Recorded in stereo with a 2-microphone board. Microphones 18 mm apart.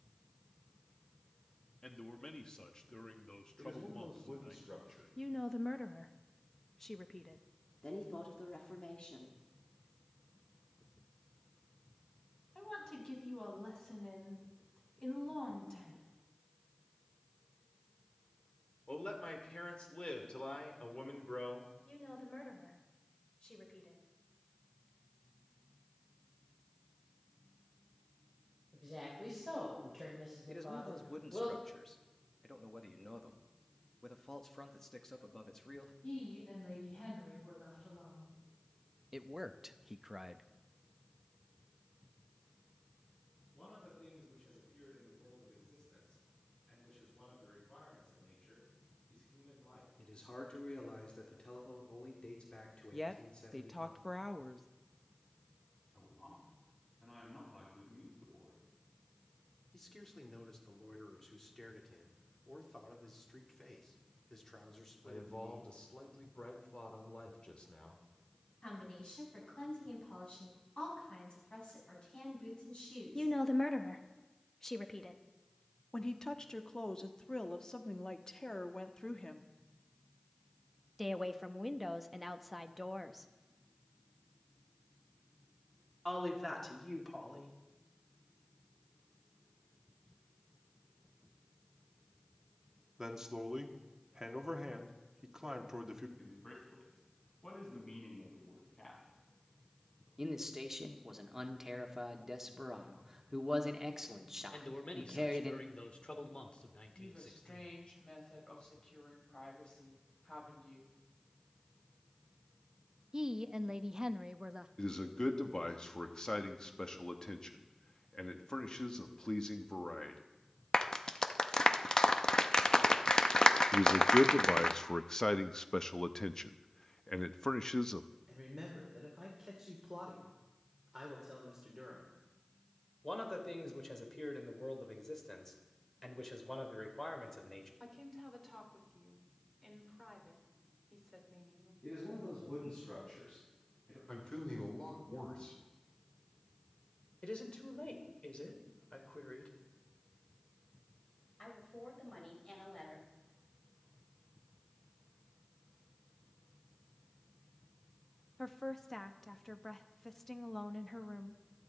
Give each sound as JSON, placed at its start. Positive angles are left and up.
{"t": 1.8, "sound": "a man speaking", "side_deg": 45, "distance_m": 1.3}
{"t": 3.6, "sound": "a man speaking", "side_deg": 20, "distance_m": 2.5}
{"t": 5.2, "sound": "a woman speaking", "side_deg": 20, "distance_m": 0.6}
{"t": 7.8, "sound": "a woman speaking", "side_deg": 65, "distance_m": 1.5}
{"t": 12.6, "sound": "a woman speaking", "side_deg": 50, "distance_m": 4.5}
{"t": 18.9, "sound": "a man speaking", "side_deg": 70, "distance_m": 2.0}
{"t": 21.9, "sound": "a woman speaking", "side_deg": 70, "distance_m": 3.0}
{"t": 28.7, "sound": "a woman speaking", "side_deg": 0, "distance_m": 3.0}
{"t": 30.5, "sound": "a man speaking", "side_deg": 25, "distance_m": 1.3}
{"t": 36.0, "sound": "a woman speaking", "side_deg": 80, "distance_m": 5.0}
{"t": 39.1, "sound": "a man speaking", "side_deg": -15, "distance_m": 0.6}
{"t": 43.5, "sound": "a man speaking", "side_deg": 60, "distance_m": 7.5}
{"t": 50.0, "sound": "a man speaking", "side_deg": 70, "distance_m": 1.9}
{"t": 52.9, "sound": "a woman speaking", "side_deg": 10, "distance_m": 0.5}
{"t": 55.9, "sound": "a man speaking", "side_deg": 10, "distance_m": 4.0}
{"t": 59.7, "sound": "a man speaking", "side_deg": 20, "distance_m": 2.5}
{"t": 65.0, "sound": "a man speaking", "side_deg": 70, "distance_m": 2.5}
{"t": 68.6, "sound": "a woman speaking", "side_deg": 85, "distance_m": 6.5}
{"t": 73.2, "sound": "a woman speaking", "side_deg": 25, "distance_m": 1.0}
{"t": 75.9, "sound": "a woman speaking", "side_deg": 40, "distance_m": 1.1}
{"t": 81.0, "sound": "a woman speaking", "side_deg": -5, "distance_m": 0.8}
{"t": 86.0, "sound": "a woman speaking", "side_deg": 15, "distance_m": 2.0}
{"t": 93.0, "sound": "a man speaking", "side_deg": -30, "distance_m": 1.6}
{"t": 96.2, "sound": "a man speaking", "side_deg": 45, "distance_m": 5.5}
{"t": 100.2, "sound": "a man speaking", "side_deg": -20, "distance_m": 1.4}
{"t": 104.5, "sound": "a man speaking", "side_deg": 75, "distance_m": 1.8}
{"t": 107.0, "sound": "a woman speaking", "side_deg": 55, "distance_m": 3.5}
{"t": 113.1, "sound": "a woman speaking", "side_deg": -35, "distance_m": 0.6}
{"t": 114.8, "sound": "a man speaking", "side_deg": 45, "distance_m": 1.1}
{"t": 120.7, "sound": "a clap", "side_deg": 45, "distance_m": 0.7}
{"t": 123.7, "sound": "a man speaking", "side_deg": 35, "distance_m": 0.5}
{"t": 128.3, "sound": "a man speaking", "side_deg": -20, "distance_m": 2.5}
{"t": 133.0, "sound": "a man speaking", "side_deg": 20, "distance_m": 2.5}
{"t": 137.8, "sound": "a woman speaking", "side_deg": 0, "distance_m": 3.0}
{"t": 141.8, "sound": "a man speaking", "side_deg": 70, "distance_m": 7.5}
{"t": 144.1, "sound": "a man speaking", "side_deg": 55, "distance_m": 3.5}
{"t": 147.2, "sound": "a woman speaking", "side_deg": 75, "distance_m": 2.5}
{"t": 151.4, "sound": "a woman speaking", "side_deg": 35, "distance_m": 5.0}
{"t": 158.4, "sound": "a woman speaking", "side_deg": 15, "distance_m": 0.9}